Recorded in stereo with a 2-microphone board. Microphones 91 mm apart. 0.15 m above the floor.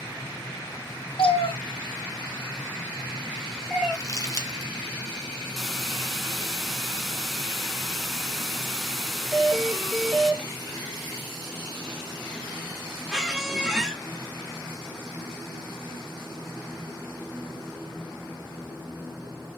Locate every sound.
1.2 s a cat meowing: 85° left, 1.2 m; by 4.0 s 15° right (ahead or behind), 0.9 m
3.9 s crumpling: 40° left (ahead or behind), 2 m
5.6 s a hiss: 5° left (ahead or behind), 1.1 m
9.3 s a doorbell: 5° right (ahead or behind), 2 m
13.1 s a squeak: 5° right (ahead or behind), 1.0 m